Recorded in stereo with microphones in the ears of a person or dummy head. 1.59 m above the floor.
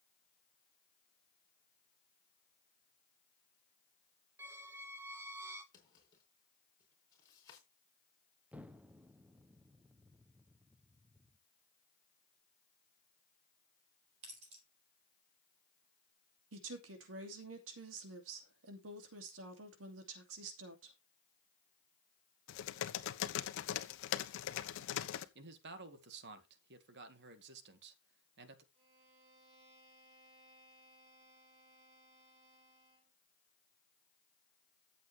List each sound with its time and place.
4.4 s a squeak: 15° right (ahead or behind), 1.1 m
5.7 s a drawer: 20° left (ahead or behind), 4.5 m
8.5 s an explosion: 5° right (ahead or behind), 0.5 m
14.2 s keys jangling: 35° right (ahead or behind), 4 m
16.5 s a woman speaking: 80° right, 2.5 m
22.5 s typing on a keyboard: 70° left (ahead or behind), 1.1 m
25.4 s a man speaking: 65° right (ahead or behind), 1.8 m
28.7 s a violin: 35° right (ahead or behind), 7 m